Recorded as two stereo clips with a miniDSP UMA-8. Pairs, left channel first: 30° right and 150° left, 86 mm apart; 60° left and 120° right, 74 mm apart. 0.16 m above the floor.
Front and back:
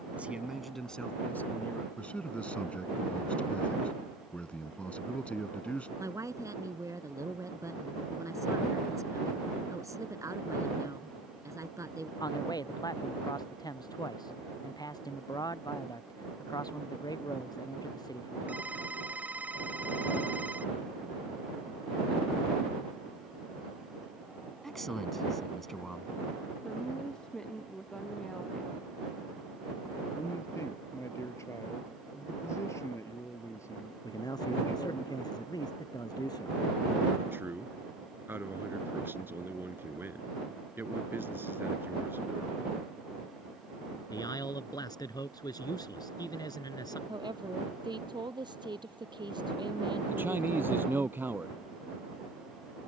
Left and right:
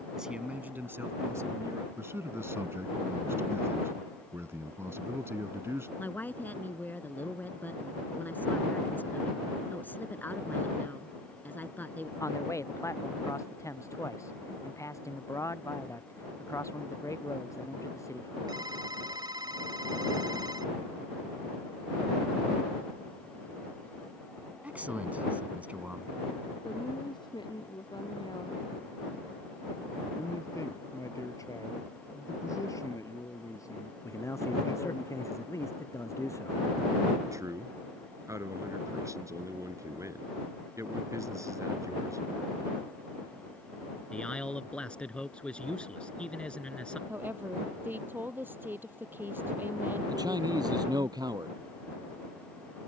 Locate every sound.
0.1 s a man speaking: 170° left; by 1.9 s 85° right
2.0 s a man speaking: 95° right
6.0 s a woman speaking: 115° left
12.2 s a man speaking: 10° left
18.5 s a phone ringing: 140° right
24.6 s a man speaking: 110° right
26.6 s a woman speaking: 55° left
30.2 s a man speaking: 25° left
34.0 s a man speaking: 10° left
37.3 s a man speaking: 150° right
44.1 s a man speaking: 10° right
47.1 s a woman speaking: 175° left
50.1 s a man speaking: 145° right